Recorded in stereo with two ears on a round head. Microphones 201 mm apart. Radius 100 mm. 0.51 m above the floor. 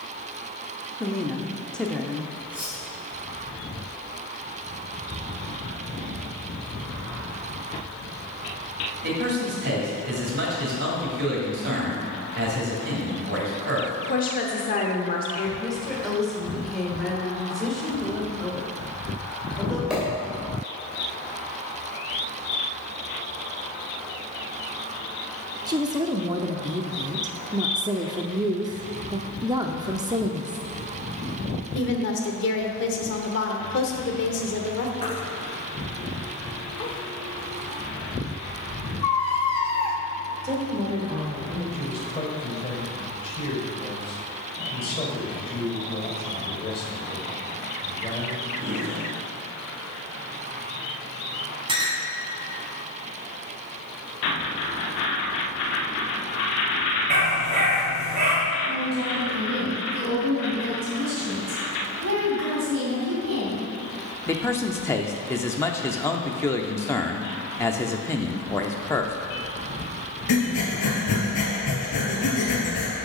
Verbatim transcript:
Helena today. A person's taste is as much his own peculiar concern as his opinion or his birth. Question society must and Mister Ellison became a musician and poet. She was little more than a baby yet, not silly from youth, but young from silliness. Even thus did Gary place us on the bottom, close to the bases of the rock. Something wanted how Andrew's quite content cheered was, and suffered a Jew watching the rest of it. Right? A person's taste is as much his own peculiar concern as his opinion or his purse.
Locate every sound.
1.0 s a woman speaking: 5° left (ahead or behind), 0.8 m
2.5 s cutlery clinking: 5° right (ahead or behind), 3 m
9.0 s a man speaking: 50° right (ahead or behind), 2.5 m
14.0 s a woman speaking: 40° left (ahead or behind), 1.2 m
15.6 s a woman speaking: centre (ahead or behind), 2 m
19.9 s a pop: 5° right (ahead or behind), 2.5 m
25.7 s a woman speaking: 20° right (ahead or behind), 0.7 m
31.7 s a woman speaking: 55° left (ahead or behind), 1.3 m
35.0 s a baby crying: 25° left (ahead or behind), 0.9 m
40.4 s a woman speaking: 30° right (ahead or behind), 1.4 m
41.7 s a man speaking: 25° left (ahead or behind), 1.9 m
48.5 s a drawer: 40° right (ahead or behind), 2.5 m
51.7 s a clink: 20° right (ahead or behind), 2 m
57.1 s a dog barking: 35° right (ahead or behind), 3 m
58.7 s a woman speaking: 70° right (ahead or behind), 3 m
64.3 s a man speaking: 10° left (ahead or behind), 0.7 m
70.3 s breathing: 85° left, 2 m